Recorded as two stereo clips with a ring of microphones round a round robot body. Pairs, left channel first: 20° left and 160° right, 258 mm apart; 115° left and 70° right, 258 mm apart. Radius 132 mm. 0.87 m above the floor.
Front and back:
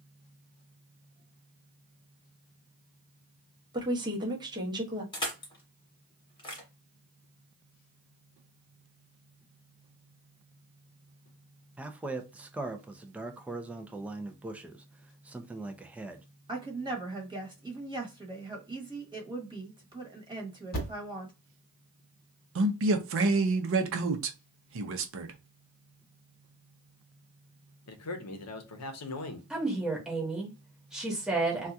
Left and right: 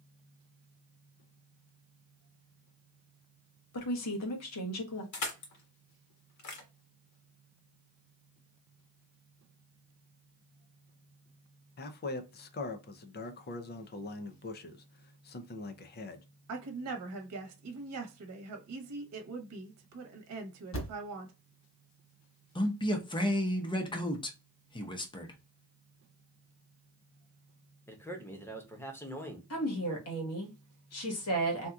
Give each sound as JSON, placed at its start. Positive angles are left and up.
{"t": 3.7, "sound": "a woman speaking", "azimuth_deg": 130, "distance_m": 1.0}
{"t": 5.1, "sound": "crushing", "azimuth_deg": 95, "distance_m": 1.3}
{"t": 11.8, "sound": "a man speaking", "azimuth_deg": 120, "distance_m": 0.5}
{"t": 16.5, "sound": "a woman speaking", "azimuth_deg": -85, "distance_m": 1.0}
{"t": 20.7, "sound": "a thud", "azimuth_deg": 75, "distance_m": 1.1}
{"t": 22.6, "sound": "a man speaking", "azimuth_deg": 180, "distance_m": 0.8}
{"t": 27.9, "sound": "a man speaking", "azimuth_deg": 30, "distance_m": 0.8}
{"t": 29.5, "sound": "a woman speaking", "azimuth_deg": 115, "distance_m": 1.5}